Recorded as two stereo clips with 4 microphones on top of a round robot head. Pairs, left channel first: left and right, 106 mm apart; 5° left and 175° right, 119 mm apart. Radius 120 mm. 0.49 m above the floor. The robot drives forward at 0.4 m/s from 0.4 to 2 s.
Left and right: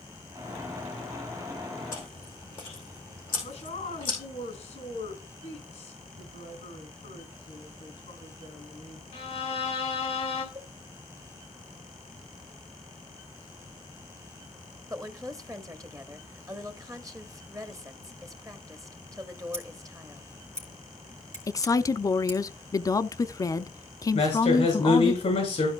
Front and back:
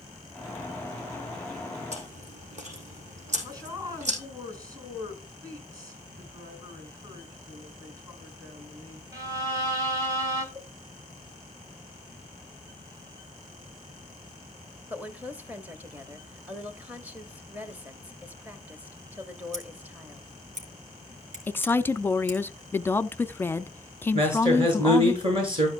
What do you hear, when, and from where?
1.9 s chewing: 160° left, 4.5 m
3.4 s a woman speaking: 125° left, 5 m
9.1 s a violin: 125° left, 3 m
10.6 s a cowbell: 125° right, 3.5 m
14.9 s a woman speaking: 110° right, 1.3 m
19.5 s scissors: 155° right, 3 m
21.5 s a woman speaking: 65° left, 0.7 m
24.1 s a man speaking: 140° left, 6.5 m